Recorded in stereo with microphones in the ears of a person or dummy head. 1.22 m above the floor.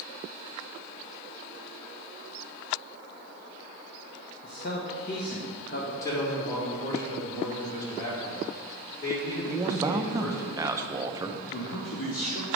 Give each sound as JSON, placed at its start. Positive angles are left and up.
{"t": 4.4, "sound": "a man speaking", "side_deg": 45, "distance_m": 1.3}
{"t": 6.0, "sound": "a man speaking", "side_deg": 20, "distance_m": 3.0}
{"t": 9.5, "sound": "a man speaking", "side_deg": -20, "distance_m": 0.5}
{"t": 11.5, "sound": "a man speaking", "side_deg": 75, "distance_m": 2.0}